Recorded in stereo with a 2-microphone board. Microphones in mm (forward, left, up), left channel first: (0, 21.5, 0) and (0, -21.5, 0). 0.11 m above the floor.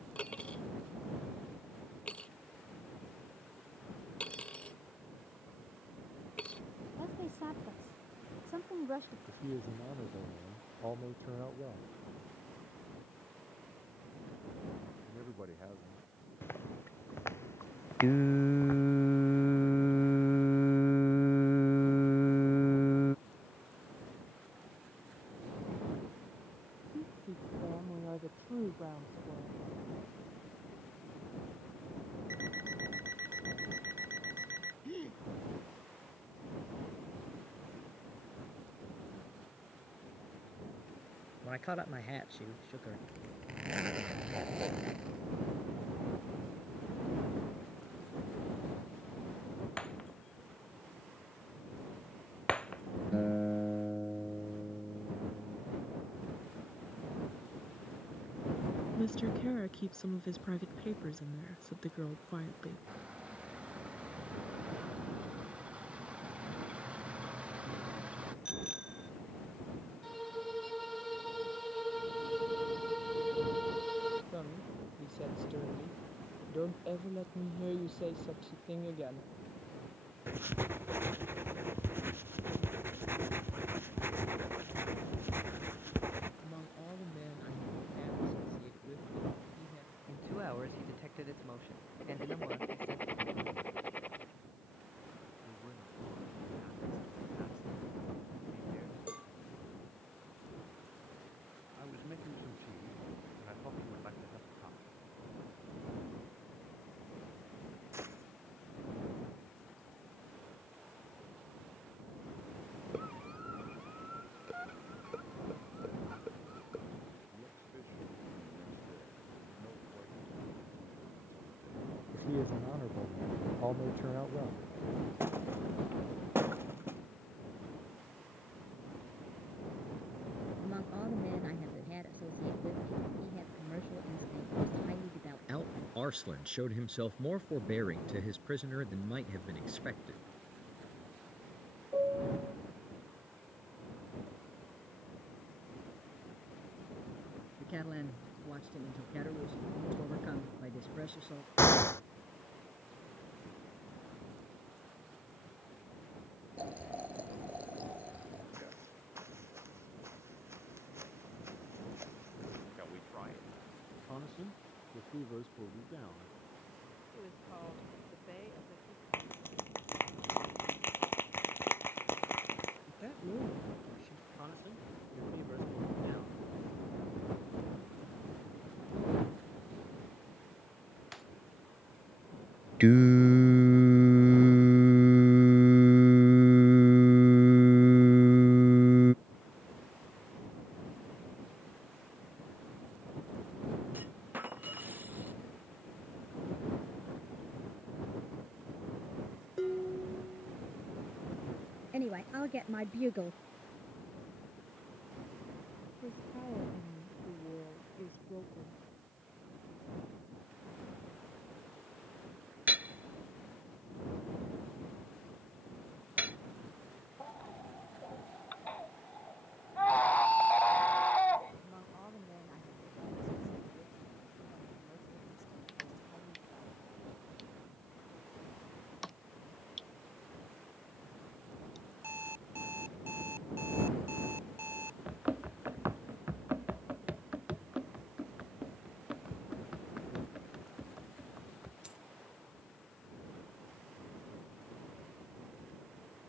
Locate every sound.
0.1 s cutlery clinking: 25° left (ahead or behind)
7.0 s a woman speaking: 65° right (ahead or behind)
9.3 s a man speaking: 60° right (ahead or behind)
15.0 s a man speaking: 50° right (ahead or behind)
16.4 s footsteps: 55° left (ahead or behind); by 18.8 s 65° left (ahead or behind)
18.0 s singing: 45° left (ahead or behind)
26.9 s a woman speaking: 45° right (ahead or behind)
32.3 s an alarm clock: 70° right (ahead or behind)
34.8 s a gasp: 30° left (ahead or behind)
41.4 s a man speaking: 10° left (ahead or behind)
43.1 s a zipper: 20° right (ahead or behind)
49.8 s breaking glass: 25° left (ahead or behind)
53.1 s a guitar: 10° right (ahead or behind)
59.0 s a woman speaking: 15° left (ahead or behind)
62.9 s a squeak: 25° right (ahead or behind)
68.5 s a bicycle bell: 20° right (ahead or behind)
70.0 s a violin: 5° left (ahead or behind)
74.3 s a woman speaking: 15° right (ahead or behind)
80.3 s writing: 60° right (ahead or behind)
86.4 s a woman speaking: 30° left (ahead or behind)
90.1 s a man speaking: 45° right (ahead or behind)
92.0 s writing: 40° left (ahead or behind)
95.5 s a man speaking: 25° right (ahead or behind)
99.1 s a cowbell: 30° right (ahead or behind)
101.8 s a man speaking: 80° right
107.9 s a gunshot: 80° right
112.9 s a scream: 20° right (ahead or behind)
117.3 s a man speaking: 70° right (ahead or behind)
122.1 s a man speaking: 50° right (ahead or behind)
125.2 s a thud: 60° right (ahead or behind)
130.6 s a woman speaking: 40° right (ahead or behind)
135.5 s a man speaking: 25° right (ahead or behind)
141.9 s a piano: 55° right (ahead or behind)
147.6 s a man speaking: 25° right (ahead or behind)
151.6 s an explosion: 75° left (ahead or behind)
156.6 s boiling: 40° right (ahead or behind)
158.5 s footsteps: 80° right; by 162.7 s 75° right (ahead or behind)
162.8 s a man speaking: 25° right (ahead or behind)
164.1 s a man speaking: 15° left (ahead or behind)
167.1 s a woman speaking: 5° left (ahead or behind)
169.1 s a clap: 60° left (ahead or behind)
172.9 s a woman speaking: 5° left (ahead or behind)
174.4 s a man speaking: 70° right (ahead or behind)
181.1 s breaking glass: 5° right (ahead or behind)
182.8 s singing: 35° right (ahead or behind)
193.9 s a clunk: 45° right (ahead or behind)
199.6 s dishes clattering: 5° right (ahead or behind)
201.9 s a woman speaking: 40° right (ahead or behind)
206.0 s a woman speaking: 50° left (ahead or behind)
212.7 s hammering: 40° right (ahead or behind)
217.2 s a baby crying: 40° left (ahead or behind)
221.6 s a woman speaking: 5° right (ahead or behind)
225.7 s crushing: 5° left (ahead or behind)
232.0 s an alarm clock: 65° right (ahead or behind)
235.1 s running footsteps: 25° right (ahead or behind); by 241.7 s 15° right (ahead or behind)
241.8 s a dropped coin: 20° right (ahead or behind)